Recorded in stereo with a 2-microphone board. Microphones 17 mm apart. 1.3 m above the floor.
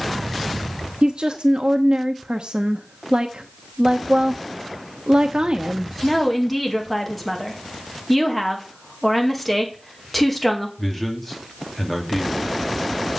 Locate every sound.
1.0 s a woman speaking: 80° right, 0.8 m
6.0 s a woman speaking: 10° left (ahead or behind), 2 m
10.8 s a man speaking: 15° left (ahead or behind), 2.5 m